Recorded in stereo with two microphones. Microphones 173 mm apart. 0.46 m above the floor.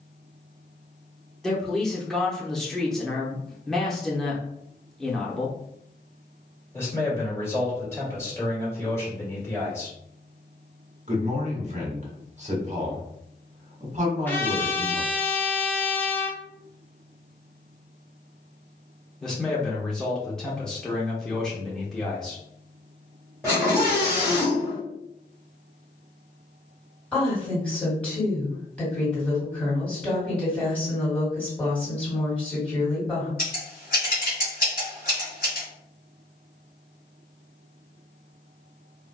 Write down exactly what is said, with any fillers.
The police have gone from the streets and are massed in the inaudible. This may have been a result of the tempest stirring up the ocean beneath the ice. "Good morning, friend," said Paul. "Upon my word, you must..." This may have been a result of the tempest stirring up the ocean beneath the ice. "I think so, too," agreed the Little Colonel, stopping to fasten the locust blossoms more securely behind.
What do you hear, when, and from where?
1.4 s a man speaking: centre (ahead or behind), 0.8 m
6.7 s a man speaking: 15° left (ahead or behind), 1.6 m
11.1 s a man speaking: 45° right (ahead or behind), 1.1 m
14.2 s a trumpet: 10° left (ahead or behind), 0.8 m
19.2 s a man speaking: 5° left (ahead or behind), 0.8 m
23.4 s a scream: 15° left (ahead or behind), 1.4 m
27.1 s a woman speaking: 5° left (ahead or behind), 1.7 m
33.4 s scissors: 60° left (ahead or behind), 1.6 m